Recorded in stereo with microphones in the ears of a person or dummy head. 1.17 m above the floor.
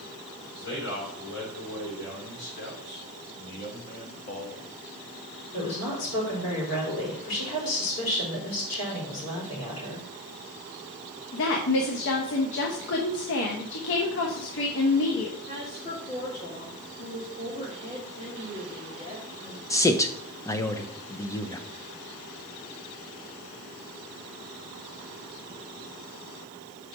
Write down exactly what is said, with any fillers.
Zadok led the way down the steps, and the young man followed. It was not spoken very readily, for she had a suspicion that Miss Channing was laughing at her. That Missus Johnson just couldn't stand. She came across the street immediately. As for poor Tom, who was overhead and really deaf. Sit, I ordered the eunuch.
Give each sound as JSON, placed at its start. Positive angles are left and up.
{"t": 0.6, "sound": "a man speaking", "side_deg": 70, "distance_m": 3.5}
{"t": 5.5, "sound": "a woman speaking", "side_deg": 80, "distance_m": 4.5}
{"t": 11.3, "sound": "a woman speaking", "side_deg": 70, "distance_m": 1.0}
{"t": 15.5, "sound": "a woman speaking", "side_deg": 45, "distance_m": 2.5}
{"t": 19.7, "sound": "a man speaking", "side_deg": 20, "distance_m": 0.6}